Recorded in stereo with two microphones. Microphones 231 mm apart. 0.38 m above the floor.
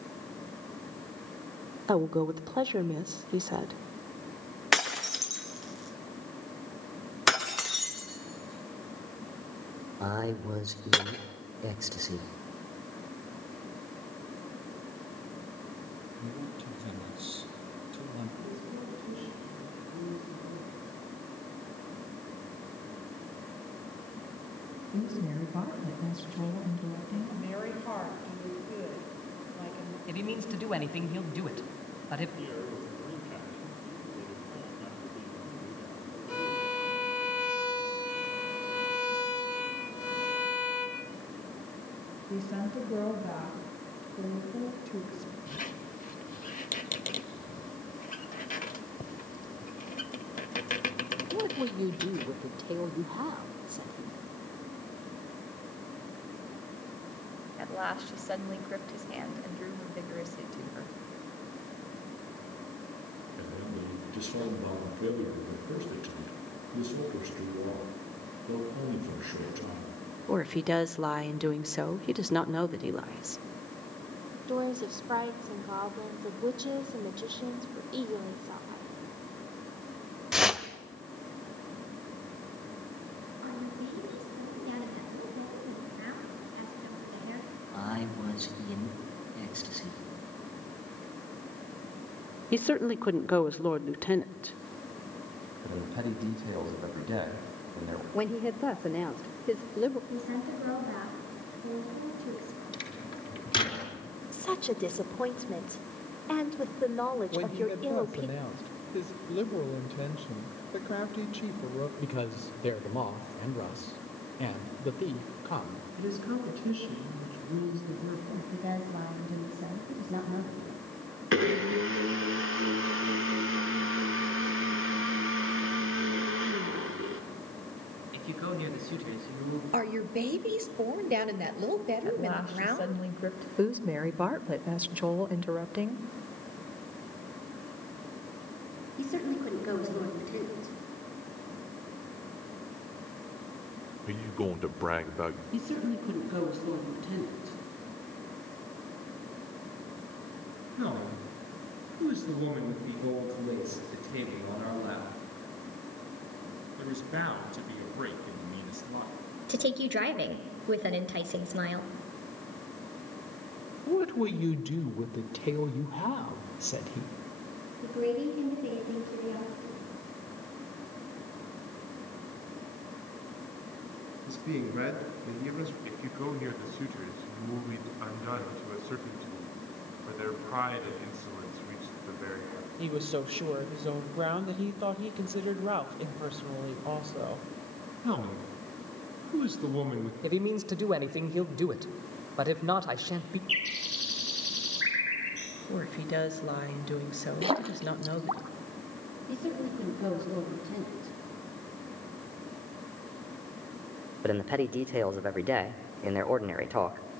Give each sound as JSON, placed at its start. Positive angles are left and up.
{"t": 1.9, "sound": "a woman speaking", "side_deg": -20, "distance_m": 0.8}
{"t": 4.7, "sound": "breaking glass", "side_deg": 0, "distance_m": 3.0}
{"t": 10.0, "sound": "a man speaking", "side_deg": -15, "distance_m": 1.3}
{"t": 16.2, "sound": "a man speaking", "side_deg": -25, "distance_m": 3.5}
{"t": 18.4, "sound": "a woman speaking", "side_deg": -70, "distance_m": 9.5}
{"t": 24.9, "sound": "a woman speaking", "side_deg": -5, "distance_m": 4.0}
{"t": 27.3, "sound": "a woman speaking", "side_deg": 5, "distance_m": 8.0}
{"t": 30.1, "sound": "a man speaking", "side_deg": 5, "distance_m": 3.0}
{"t": 32.4, "sound": "a man speaking", "side_deg": 0, "distance_m": 8.5}
{"t": 36.3, "sound": "a violin", "side_deg": -5, "distance_m": 7.0}
{"t": 42.3, "sound": "a woman speaking", "side_deg": 0, "distance_m": 7.0}
{"t": 45.5, "sound": "a squeak", "side_deg": 35, "distance_m": 1.3}
{"t": 51.3, "sound": "a woman speaking", "side_deg": -20, "distance_m": 1.1}
{"t": 57.6, "sound": "a woman speaking", "side_deg": 0, "distance_m": 2.0}
{"t": 63.4, "sound": "a man speaking", "side_deg": -75, "distance_m": 8.0}
{"t": 70.3, "sound": "a woman speaking", "side_deg": 0, "distance_m": 1.0}
{"t": 74.5, "sound": "a woman speaking", "side_deg": -20, "distance_m": 1.1}
{"t": 80.3, "sound": "a whoosh", "side_deg": -5, "distance_m": 1.5}
{"t": 83.4, "sound": "a woman speaking", "side_deg": -60, "distance_m": 2.5}
{"t": 87.7, "sound": "a man speaking", "side_deg": 5, "distance_m": 4.0}
{"t": 92.5, "sound": "a woman speaking", "side_deg": 5, "distance_m": 0.8}
{"t": 95.6, "sound": "a man speaking", "side_deg": -20, "distance_m": 3.0}
{"t": 98.1, "sound": "a woman speaking", "side_deg": 5, "distance_m": 0.8}
{"t": 100.1, "sound": "a woman speaking", "side_deg": -65, "distance_m": 6.5}
{"t": 102.7, "sound": "a microwave", "side_deg": 20, "distance_m": 4.5}
{"t": 104.3, "sound": "a woman speaking", "side_deg": 5, "distance_m": 1.4}
{"t": 107.3, "sound": "a woman speaking", "side_deg": 25, "distance_m": 1.4}
{"t": 112.0, "sound": "a man speaking", "side_deg": 25, "distance_m": 1.5}
{"t": 116.0, "sound": "a woman speaking", "side_deg": -70, "distance_m": 5.0}
{"t": 118.3, "sound": "a woman speaking", "side_deg": -35, "distance_m": 3.0}
{"t": 121.3, "sound": "a blender", "side_deg": -60, "distance_m": 2.5}
{"t": 128.1, "sound": "a man speaking", "side_deg": -65, "distance_m": 4.5}
{"t": 129.7, "sound": "a woman speaking", "side_deg": -40, "distance_m": 1.6}
{"t": 132.0, "sound": "a woman speaking", "side_deg": 30, "distance_m": 1.6}
{"t": 133.6, "sound": "a woman speaking", "side_deg": -5, "distance_m": 1.1}
{"t": 139.0, "sound": "a woman speaking", "side_deg": 10, "distance_m": 6.0}
{"t": 144.1, "sound": "a man speaking", "side_deg": 0, "distance_m": 1.0}
{"t": 145.5, "sound": "a woman speaking", "side_deg": -25, "distance_m": 5.0}
{"t": 150.8, "sound": "a man speaking", "side_deg": -70, "distance_m": 5.0}
{"t": 156.8, "sound": "a man speaking", "side_deg": -60, "distance_m": 3.0}
{"t": 159.5, "sound": "a woman speaking", "side_deg": -55, "distance_m": 1.6}
{"t": 163.9, "sound": "a woman speaking", "side_deg": 30, "distance_m": 1.4}
{"t": 167.8, "sound": "a woman speaking", "side_deg": -35, "distance_m": 4.5}
{"t": 174.3, "sound": "a man speaking", "side_deg": -50, "distance_m": 4.0}
{"t": 175.8, "sound": "a man speaking", "side_deg": -10, "distance_m": 4.5}
{"t": 182.8, "sound": "a woman speaking", "side_deg": -25, "distance_m": 1.7}
{"t": 188.0, "sound": "a man speaking", "side_deg": -20, "distance_m": 3.5}
{"t": 190.2, "sound": "a man speaking", "side_deg": -15, "distance_m": 1.4}
{"t": 193.5, "sound": "a bird", "side_deg": -80, "distance_m": 7.5}
{"t": 195.7, "sound": "a woman speaking", "side_deg": 50, "distance_m": 1.9}
{"t": 197.4, "sound": "a splash", "side_deg": -25, "distance_m": 1.7}
{"t": 199.3, "sound": "a woman speaking", "side_deg": -15, "distance_m": 8.0}
{"t": 204.2, "sound": "a man speaking", "side_deg": -10, "distance_m": 1.1}